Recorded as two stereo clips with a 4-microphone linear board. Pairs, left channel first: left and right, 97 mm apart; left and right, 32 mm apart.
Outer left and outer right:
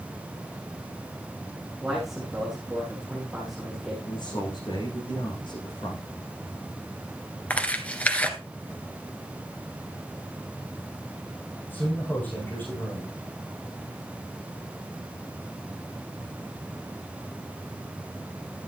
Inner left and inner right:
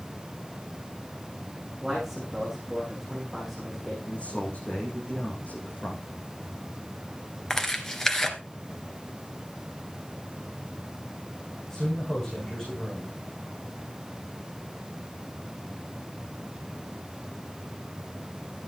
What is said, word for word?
Flights of those bought at twenty-five cents get in Souls Day with the arms at the front. Soon the host enters the room.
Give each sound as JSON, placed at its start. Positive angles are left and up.
{"t": 1.8, "sound": "a man speaking", "side_deg": -5, "distance_m": 5.5}
{"t": 4.0, "sound": "a man speaking", "side_deg": 50, "distance_m": 9.0}
{"t": 7.5, "sound": "tearing paper", "side_deg": 15, "distance_m": 1.6}
{"t": 11.7, "sound": "a man speaking", "side_deg": 20, "distance_m": 7.5}